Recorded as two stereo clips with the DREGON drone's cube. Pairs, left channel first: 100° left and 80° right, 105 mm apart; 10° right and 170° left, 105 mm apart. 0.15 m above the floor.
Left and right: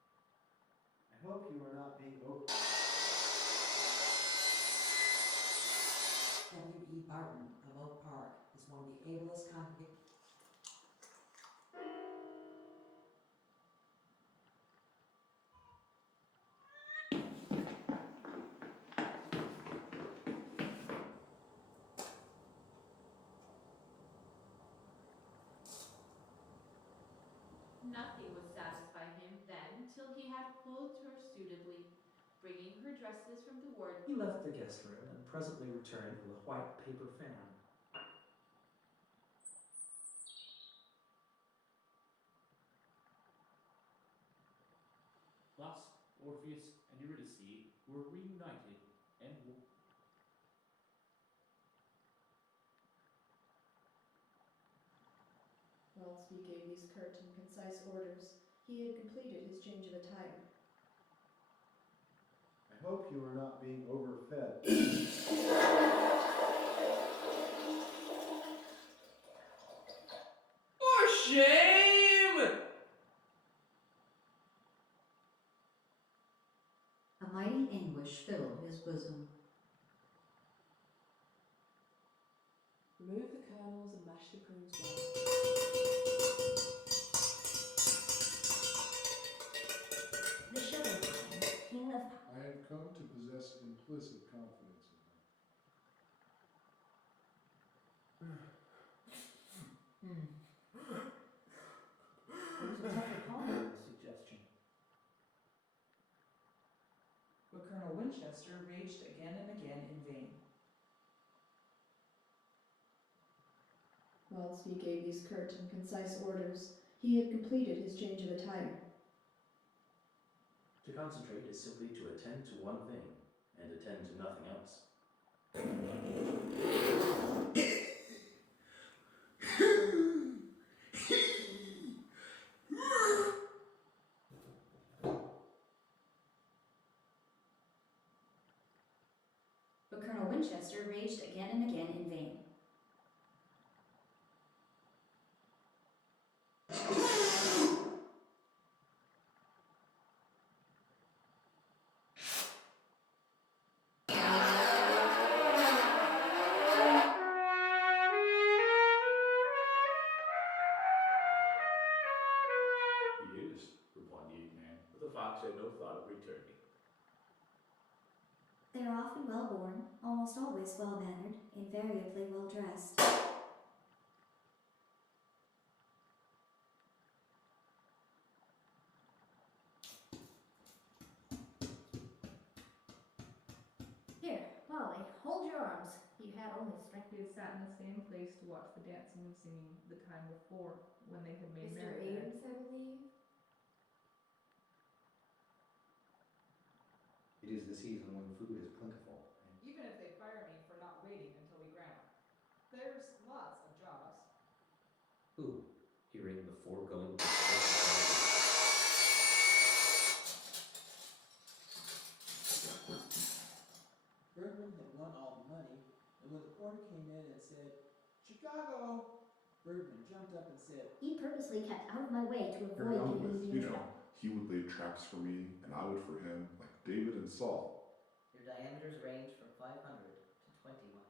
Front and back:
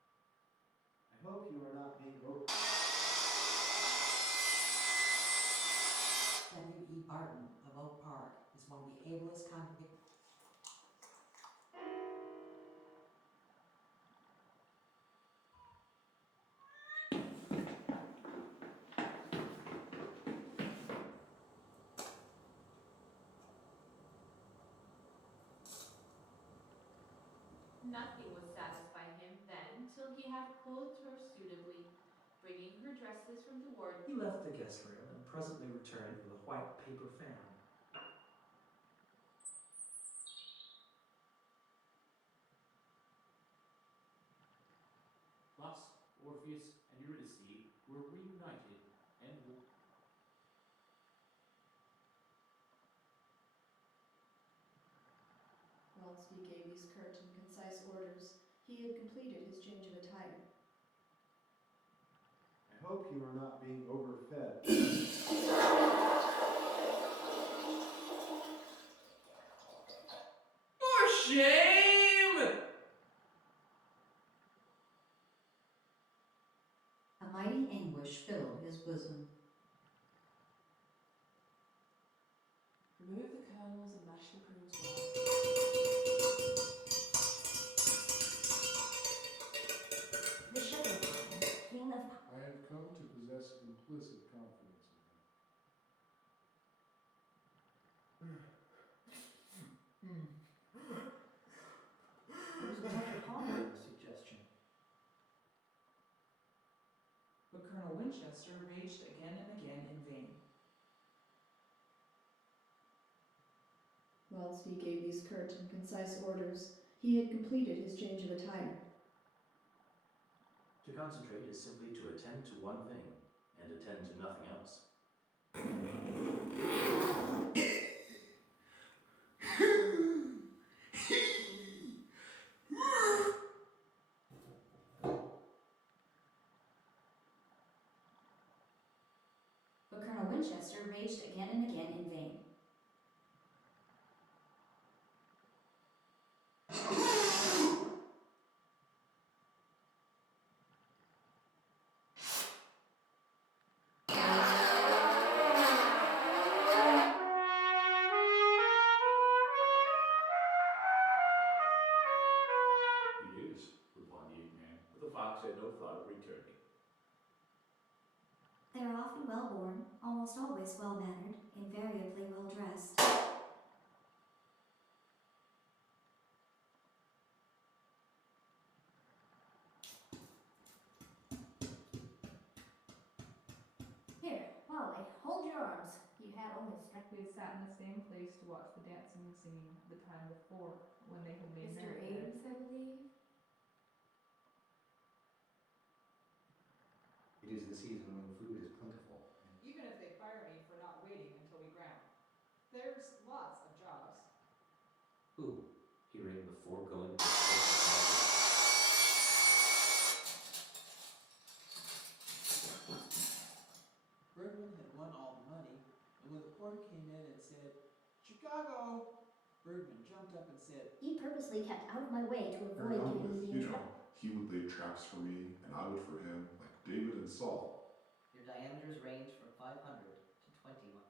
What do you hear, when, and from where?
1.1 s a man speaking: 15° right, 1.6 m
2.5 s sawing: 100° right, 0.6 m
6.5 s a woman speaking: 60° right, 2.0 m
9.9 s chewing: 25° left, 0.5 m
11.7 s a piano: 95° left, 0.6 m
15.5 s a cat meowing: 50° left, 1.4 m
17.1 s running footsteps: 60° right, 0.8 m; by 21.0 s 25° left, 2.0 m
21.1 s a splash: 40° right, 0.6 m
27.8 s a woman speaking: 45° left, 1.6 m
34.1 s a man speaking: 25° right, 1.5 m
37.9 s a piano: 165° left, 1.3 m
39.4 s a bird: 120° right, 0.8 m
45.6 s a man speaking: 5° right, 1.3 m
56.0 s a woman speaking: 65° left, 1.3 m
62.7 s a man speaking: 55° left, 1.3 m
64.6 s a toilet flushing: 140° left, 1.8 m
70.8 s a shout: 60° right, 1.5 m
77.2 s a woman speaking: 75° left, 1.1 m
83.0 s a woman speaking: straight ahead, 2.0 m
84.7 s tapping: 155° left, 0.9 m
90.5 s a woman speaking: 165° right, 1.2 m
92.3 s a man speaking: 15° left, 1.0 m
98.2 s crying: 30° left, 1.0 m
102.6 s a man speaking: 90° right, 1.4 m
107.5 s a woman speaking: 20° left, 1.6 m
114.3 s a woman speaking: 35° left, 1.6 m
120.8 s a man speaking: 65° left, 1.4 m
125.5 s a zipper: 80° right, 0.8 m
127.5 s a gasp: 120° left, 0.6 m
134.3 s a doorbell: 140° left, 1.9 m
139.9 s a woman speaking: 170° left, 1.8 m
146.7 s a scream: 140° right, 1.0 m
152.2 s a whoosh: 160° right, 0.9 m
154.1 s a zipper: 135° left, 1.1 m
157.2 s a trumpet: 145° right, 0.5 m
163.2 s a man speaking: 130° left, 1.5 m
164.9 s a man speaking: 150° left, 1.5 m
168.7 s a woman speaking: 50° left, 1.6 m
173.0 s a clap: 80° left, 1.3 m
179.8 s tape being pulled: 125° left, 0.9 m
184.2 s a woman speaking: 15° left, 1.2 m
187.1 s a woman speaking: 175° right, 1.3 m
191.6 s a woman speaking: 70° right, 1.1 m
197.4 s a man speaking: 110° left, 1.6 m
199.6 s a woman speaking: 30° left, 1.3 m
205.4 s a man speaking: 10° left, 1.4 m
207.2 s sawing: 160° right, 0.6 m
210.2 s cutlery clinking: 20° left, 2.0 m
214.3 s a woman speaking: 85° right, 1.4 m
221.0 s a woman speaking: 55° left, 1.0 m
222.8 s a man speaking: 35° left, 1.5 m
228.3 s a man speaking: 80° right, 1.2 m